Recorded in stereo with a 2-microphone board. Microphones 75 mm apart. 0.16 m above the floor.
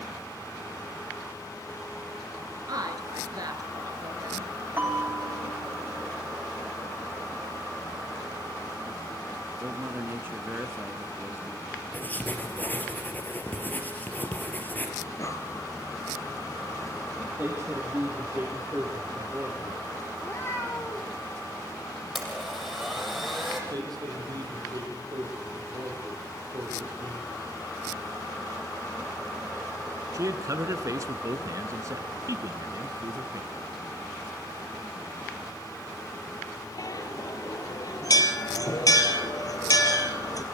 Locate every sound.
2.7 s a woman speaking: 55° right (ahead or behind), 3 m
4.8 s a bell: 30° right (ahead or behind), 6.5 m
9.6 s a man speaking: 30° right (ahead or behind), 1.6 m
11.9 s writing: 25° left (ahead or behind), 3 m
15.0 s breathing: 40° left (ahead or behind), 2.0 m
17.4 s a man speaking: 25° right (ahead or behind), 6 m
20.2 s a cat meowing: 35° left (ahead or behind), 5 m
22.1 s a blender: 5° right (ahead or behind), 6.5 m
23.7 s a man speaking: 60° right (ahead or behind), 6 m
30.1 s a man speaking: 45° right (ahead or behind), 1.5 m
36.8 s a bell: 55° left (ahead or behind), 2.5 m